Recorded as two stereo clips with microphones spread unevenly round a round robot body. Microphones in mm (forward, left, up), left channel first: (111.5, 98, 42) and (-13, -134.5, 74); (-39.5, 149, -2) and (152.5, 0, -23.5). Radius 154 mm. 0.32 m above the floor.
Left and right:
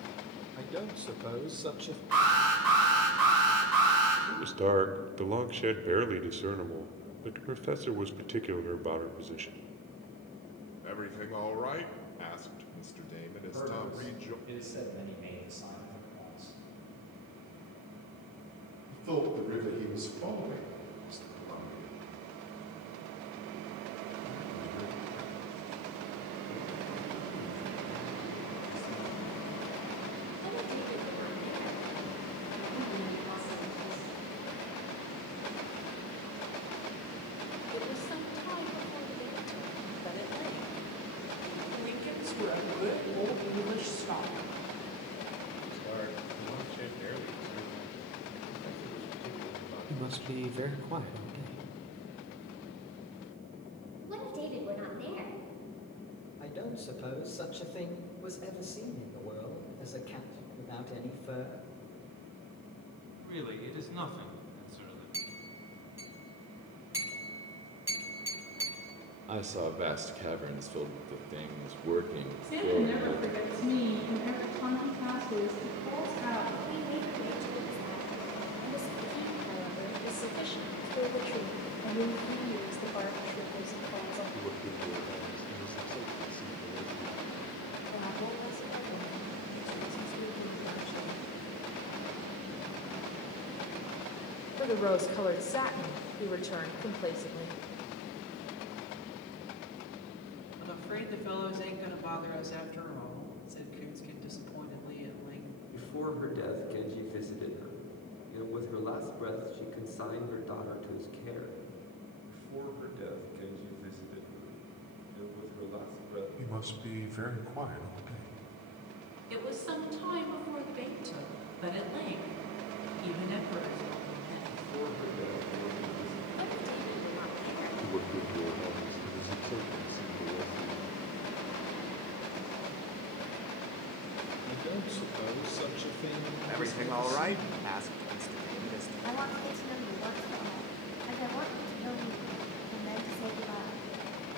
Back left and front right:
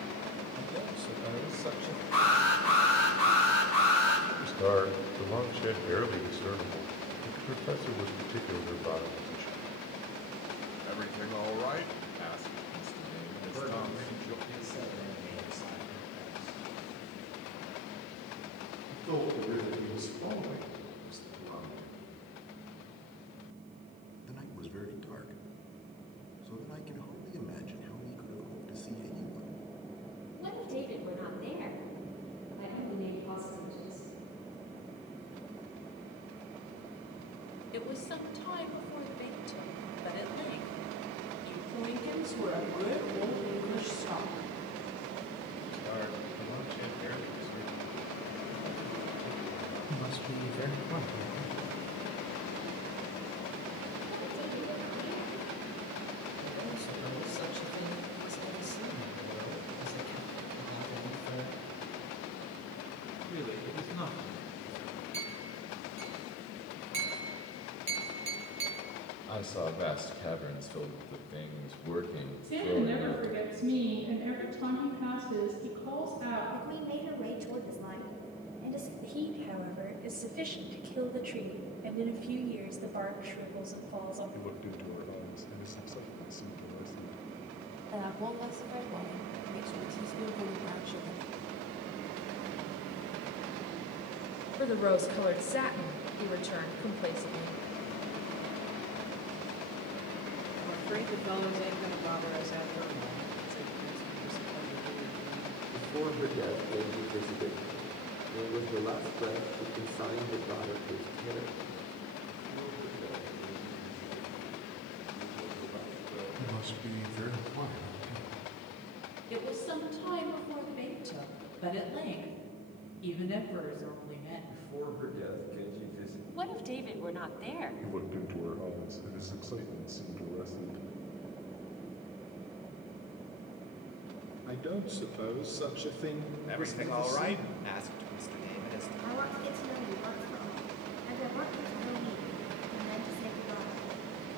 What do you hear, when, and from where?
0.6 s a man speaking: 10° right, 1.4 m; by 2.0 s 100° right, 1.3 m
2.1 s an alarm: 135° right, 7.5 m
4.3 s a man speaking: 155° right, 0.9 m
10.8 s a man speaking: 90° left, 1.1 m
13.4 s a man speaking: 120° right, 7 m
18.9 s a man speaking: 105° right, 7.5 m
24.3 s a man speaking: 55° left, 2.5 m
30.3 s a woman speaking: 125° right, 5 m
32.6 s a woman speaking: 55° right, 6 m
37.7 s a woman speaking: 120° left, 1.6 m
41.7 s a woman speaking: 115° right, 3 m
45.5 s a man speaking: 110° left, 1.5 m
49.9 s a man speaking: 165° right, 1.2 m
54.0 s a woman speaking: 50° right, 6.5 m
56.4 s a man speaking: 135° left, 1.8 m
63.2 s a man speaking: 135° right, 2.5 m
65.1 s a clink: 35° right, 4 m
69.3 s a man speaking: 160° right, 0.9 m
72.4 s a woman speaking: 40° right, 5 m
76.5 s a woman speaking: 55° right, 3 m
79.0 s a woman speaking: straight ahead, 1.8 m
84.3 s a man speaking: 125° left, 1.0 m
87.9 s a woman speaking: 30° left, 1.6 m
94.6 s a woman speaking: 120° left, 1.4 m
100.6 s a woman speaking: 10° left, 3.5 m
105.7 s a man speaking: 30° left, 3.5 m
112.3 s a man speaking: 75° right, 3 m
116.4 s a man speaking: 35° right, 2.5 m
119.3 s a woman speaking: 145° right, 4.5 m
124.5 s a man speaking: 95° right, 4 m
126.3 s a woman speaking: 55° left, 2.5 m
127.8 s a man speaking: 10° left, 1.4 m
134.5 s a man speaking: straight ahead, 3.5 m
136.5 s a man speaking: 160° left, 1.0 m
139.0 s a woman speaking: 15° right, 2.5 m